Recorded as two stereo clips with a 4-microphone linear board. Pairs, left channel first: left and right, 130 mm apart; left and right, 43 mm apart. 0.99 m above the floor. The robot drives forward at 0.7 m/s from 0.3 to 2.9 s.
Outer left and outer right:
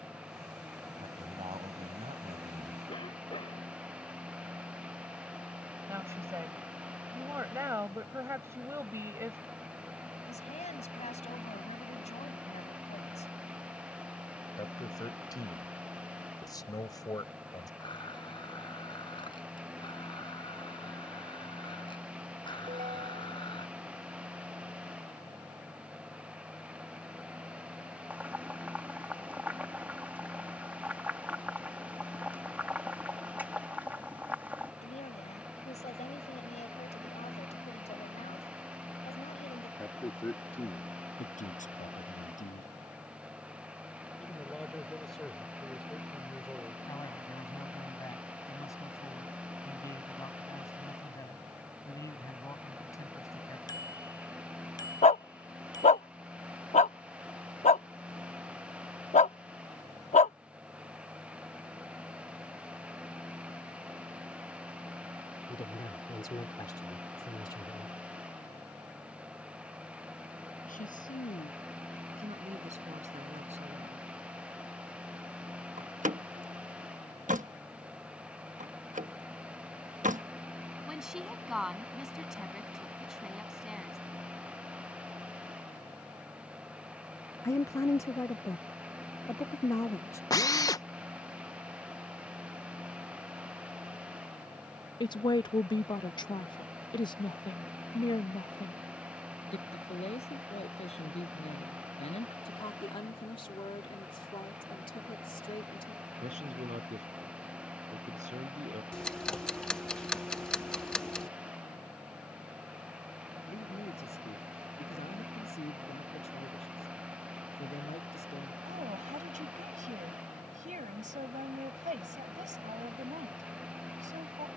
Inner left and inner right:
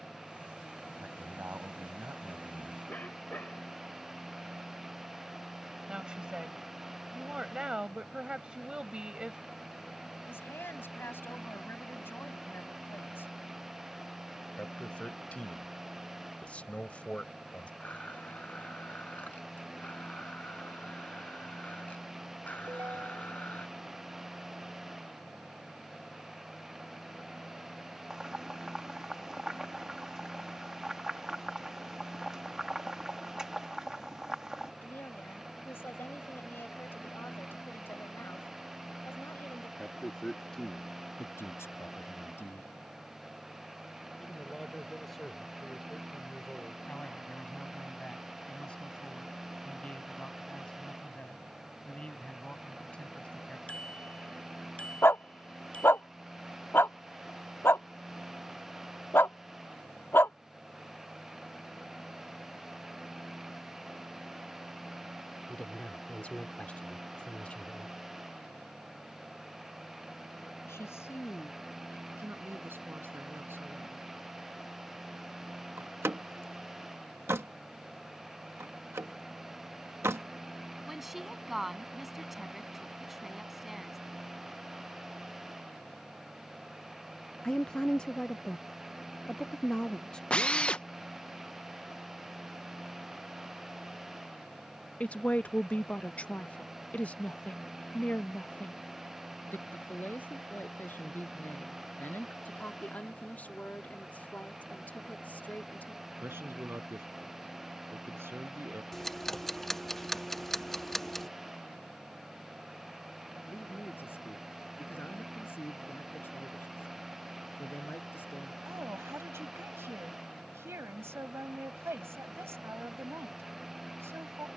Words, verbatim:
Nou, she said, "You aren't now, but perhaps you will be if..." His hands passed over a riveted joint near the foot. Chapter thirteen. The Snow Fort of... Chapter thirteen. The Duke's property indeed. Even the lodger's little servant, who was eighteen years old. However, there was no going back. They must go forward. Indeed, the doctor asked nothing better. Believed it had welcomed a tempest to Captain. He didn't know. There was no questioning. She motioned him. You see, I cannot leave this forest where I love so well. When she had gone, Mister Tebrick took the tray upstairs. I am planning to write a book. A book of knowledge. Its weight will be but a trifle. It is nothing. Mere nothing. If the fillets of whitefish and beef needed, eh? She caught the unfinished word in its flight and took it straight into... Questions were not difficult. They concerned the air. Leave me to speak, because I have conceived backwoods languages, so they might disturb... Oh, how did you get here? Here, in so lonely a place, at this hour of the night? So far...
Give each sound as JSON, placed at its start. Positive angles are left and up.
{"t": 1.0, "sound": "a man speaking", "side_deg": -45}
{"t": 2.9, "sound": "a cough", "side_deg": 45}
{"t": 5.9, "sound": "a woman speaking", "side_deg": -20}
{"t": 10.3, "sound": "a woman speaking", "side_deg": 60}
{"t": 14.6, "sound": "a man speaking", "side_deg": 30}
{"t": 17.8, "sound": "a blender", "side_deg": 35}
{"t": 22.7, "sound": "a ringtone", "side_deg": -65}
{"t": 28.1, "sound": "boiling", "side_deg": -15}
{"t": 34.8, "sound": "a woman speaking", "side_deg": 60}
{"t": 39.8, "sound": "a man speaking", "side_deg": 15}
{"t": 41.2, "sound": "a man speaking", "side_deg": 75}
{"t": 44.2, "sound": "a man speaking", "side_deg": 5}
{"t": 46.9, "sound": "a man speaking", "side_deg": 25}
{"t": 53.7, "sound": "a bicycle bell", "side_deg": 30}
{"t": 55.0, "sound": "a dog barking", "side_deg": 65}
{"t": 65.5, "sound": "a woman speaking", "side_deg": 35}
{"t": 70.7, "sound": "a woman speaking", "side_deg": 85}
{"t": 72.1, "sound": "a woman speaking", "side_deg": -60}
{"t": 75.8, "sound": "a door slam", "side_deg": -80}
{"t": 80.9, "sound": "a woman speaking", "side_deg": -5}
{"t": 87.4, "sound": "a woman speaking", "side_deg": 20}
{"t": 90.3, "sound": "a drill", "side_deg": 25}
{"t": 95.0, "sound": "a woman speaking", "side_deg": 35}
{"t": 99.5, "sound": "a woman speaking", "side_deg": 50}
{"t": 102.5, "sound": "a woman speaking", "side_deg": 40}
{"t": 106.1, "sound": "a man speaking", "side_deg": -65}
{"t": 108.9, "sound": "ticking", "side_deg": 5}
{"t": 113.5, "sound": "a man speaking", "side_deg": 55}
{"t": 118.7, "sound": "a woman speaking", "side_deg": -75}